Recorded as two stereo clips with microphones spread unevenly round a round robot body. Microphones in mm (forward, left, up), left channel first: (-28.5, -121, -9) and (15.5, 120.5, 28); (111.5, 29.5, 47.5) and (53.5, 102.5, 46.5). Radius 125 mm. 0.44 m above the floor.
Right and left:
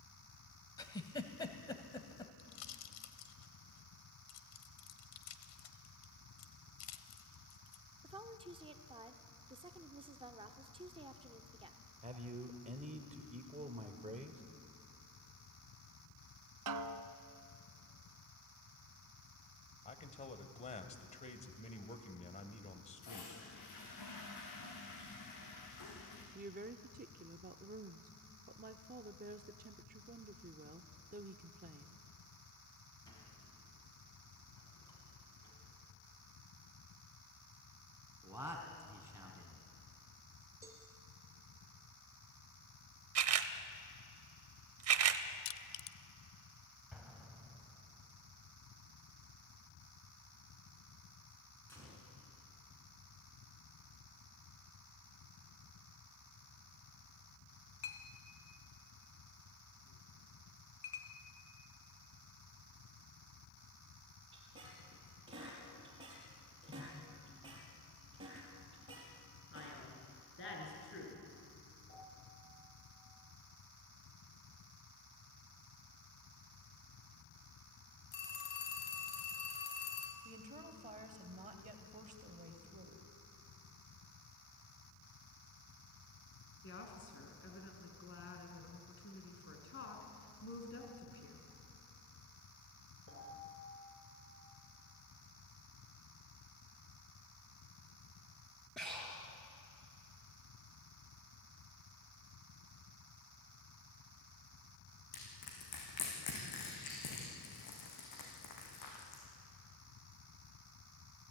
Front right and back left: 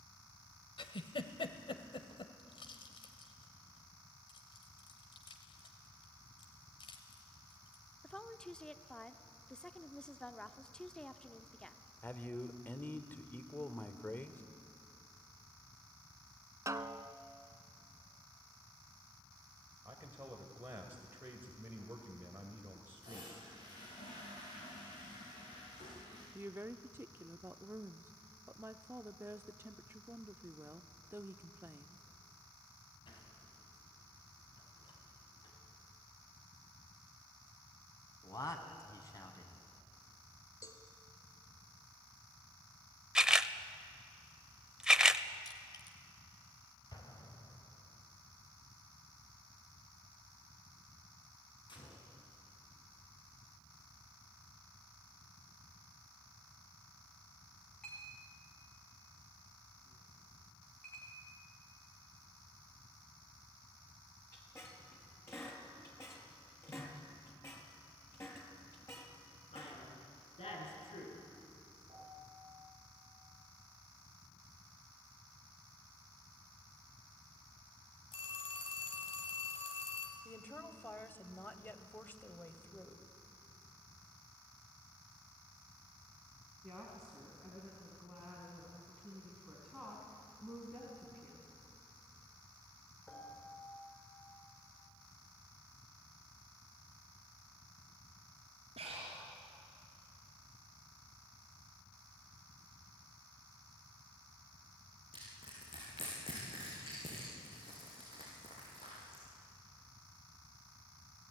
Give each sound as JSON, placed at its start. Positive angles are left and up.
{"t": 0.8, "sound": "a giggle", "azimuth_deg": -25, "distance_m": 1.5}
{"t": 2.4, "sound": "a pop", "azimuth_deg": -90, "distance_m": 1.3}
{"t": 8.0, "sound": "a woman speaking", "azimuth_deg": 20, "distance_m": 1.1}
{"t": 12.0, "sound": "a man speaking", "azimuth_deg": 15, "distance_m": 1.9}
{"t": 16.7, "sound": "a snare drum", "azimuth_deg": 70, "distance_m": 1.1}
{"t": 19.9, "sound": "a man speaking", "azimuth_deg": -160, "distance_m": 2.0}
{"t": 23.0, "sound": "a toilet flushing", "azimuth_deg": -90, "distance_m": 7.0}
{"t": 26.4, "sound": "a woman speaking", "azimuth_deg": 100, "distance_m": 0.7}
{"t": 33.0, "sound": "a sliding door", "azimuth_deg": -25, "distance_m": 4.5}
{"t": 38.2, "sound": "a man speaking", "azimuth_deg": 0, "distance_m": 4.0}
{"t": 40.6, "sound": "a cowbell", "azimuth_deg": 0, "distance_m": 2.5}
{"t": 43.1, "sound": "a camera shutter", "azimuth_deg": 45, "distance_m": 1.1}
{"t": 45.5, "sound": "crushing", "azimuth_deg": -110, "distance_m": 0.7}
{"t": 46.9, "sound": "an explosion", "azimuth_deg": -10, "distance_m": 3.0}
{"t": 51.7, "sound": "a gunshot", "azimuth_deg": -20, "distance_m": 6.0}
{"t": 57.8, "sound": "a clink", "azimuth_deg": -135, "distance_m": 3.0}
{"t": 64.3, "sound": "a squeak", "azimuth_deg": 10, "distance_m": 5.0}
{"t": 69.5, "sound": "a man speaking", "azimuth_deg": -55, "distance_m": 6.5}
{"t": 71.9, "sound": "a piano", "azimuth_deg": -145, "distance_m": 9.0}
{"t": 78.1, "sound": "a phone ringing", "azimuth_deg": -50, "distance_m": 2.5}
{"t": 80.2, "sound": "a woman speaking", "azimuth_deg": 15, "distance_m": 2.5}
{"t": 86.6, "sound": "a woman speaking", "azimuth_deg": -145, "distance_m": 4.0}
{"t": 93.1, "sound": "a piano", "azimuth_deg": 20, "distance_m": 5.5}
{"t": 98.8, "sound": "breathing", "azimuth_deg": 170, "distance_m": 4.5}
{"t": 105.1, "sound": "crushing", "azimuth_deg": -105, "distance_m": 6.5}